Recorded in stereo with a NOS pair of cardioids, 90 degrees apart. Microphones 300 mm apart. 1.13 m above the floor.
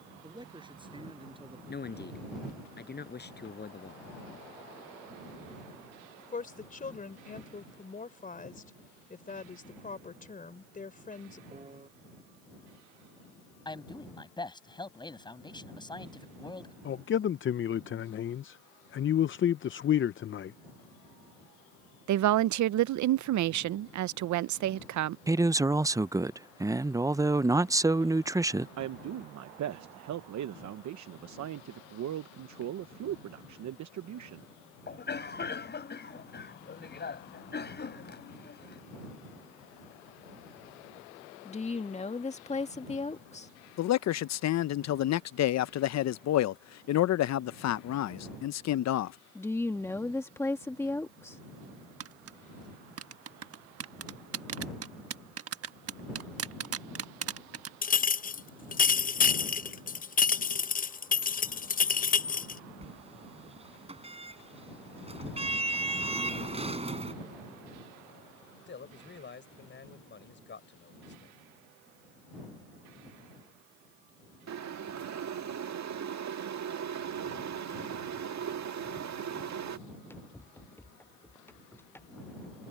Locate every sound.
0.2 s a man speaking: 15° right
1.7 s a man speaking: 30° left
6.2 s a woman speaking: 25° left
11.5 s a piano: 20° right
13.7 s a man speaking: 15° left
16.9 s a man speaking: 40° left
22.1 s a woman speaking: 70° right
25.3 s a man speaking: 10° right
28.8 s a man speaking: 65° right
34.9 s a cough: 35° left
41.5 s a woman speaking: 20° left
43.8 s a man speaking: 55° left
49.4 s a woman speaking: 10° left
52.0 s tapping: 50° right
57.8 s a clink: 25° left
62.8 s a sliding door: 20° right
68.7 s a man speaking: 35° left
74.5 s boiling: 60° right
79.9 s running footsteps: 5° left